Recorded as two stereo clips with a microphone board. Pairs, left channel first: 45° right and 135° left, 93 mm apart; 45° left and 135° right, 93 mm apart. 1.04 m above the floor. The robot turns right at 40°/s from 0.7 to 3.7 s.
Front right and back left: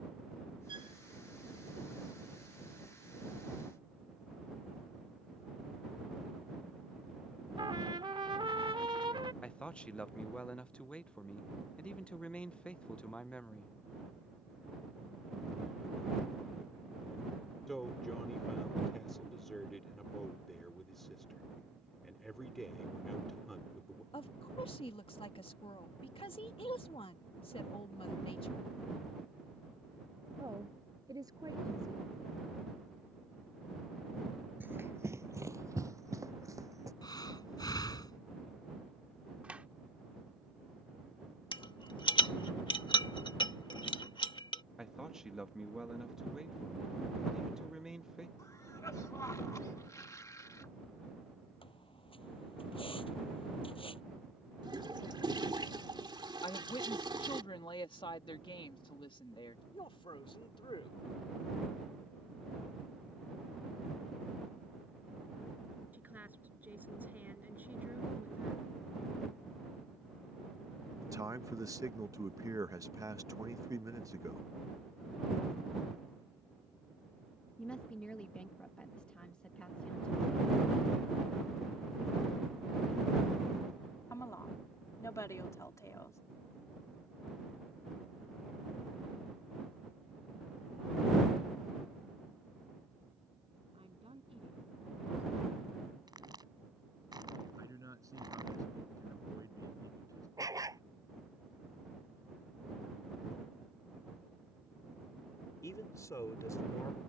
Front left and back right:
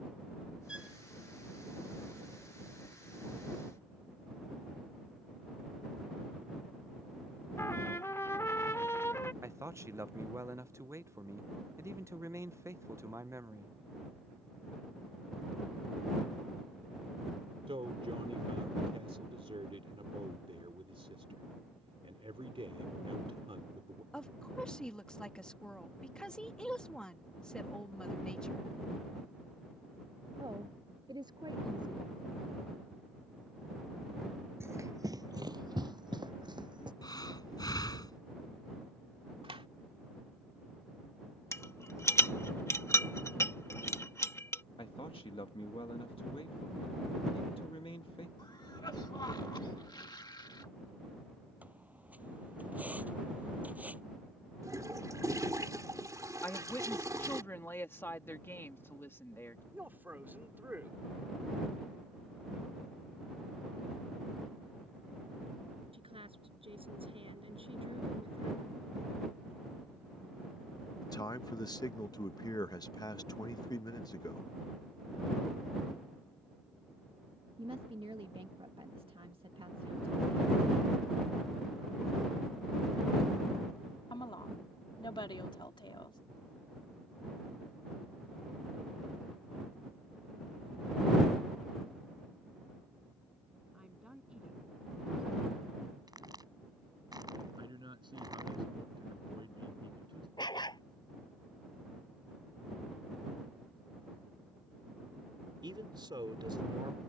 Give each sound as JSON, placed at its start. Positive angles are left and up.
{"t": 0.7, "sound": "a violin", "azimuth_deg": 145}
{"t": 7.6, "sound": "a trumpet", "azimuth_deg": 105}
{"t": 9.4, "sound": "a man speaking", "azimuth_deg": -115}
{"t": 17.7, "sound": "a man speaking", "azimuth_deg": -130}
{"t": 24.1, "sound": "a woman speaking", "azimuth_deg": -35}
{"t": 30.4, "sound": "a woman speaking", "azimuth_deg": -175}
{"t": 34.6, "sound": "running footsteps", "azimuth_deg": -175}
{"t": 37.0, "sound": "breathing", "azimuth_deg": 0}
{"t": 39.4, "sound": "a clap", "azimuth_deg": -150}
{"t": 41.5, "sound": "a rattle", "azimuth_deg": -15}
{"t": 44.8, "sound": "a man speaking", "azimuth_deg": 50}
{"t": 48.4, "sound": "a cough", "azimuth_deg": 5}
{"t": 51.6, "sound": "a squeak", "azimuth_deg": -60}
{"t": 54.6, "sound": "a toilet flushing", "azimuth_deg": 170}
{"t": 56.4, "sound": "a woman speaking", "azimuth_deg": -20}
{"t": 59.7, "sound": "a man speaking", "azimuth_deg": -65}
{"t": 65.9, "sound": "a woman speaking", "azimuth_deg": -150}
{"t": 71.0, "sound": "a man speaking", "azimuth_deg": 85}
{"t": 77.6, "sound": "a woman speaking", "azimuth_deg": -120}
{"t": 84.1, "sound": "a woman speaking", "azimuth_deg": 10}
{"t": 93.7, "sound": "a woman speaking", "azimuth_deg": 145}
{"t": 96.1, "sound": "a crack", "azimuth_deg": 180}
{"t": 97.6, "sound": "a man speaking", "azimuth_deg": -170}
{"t": 100.4, "sound": "a dog barking", "azimuth_deg": 85}
{"t": 105.6, "sound": "a man speaking", "azimuth_deg": -100}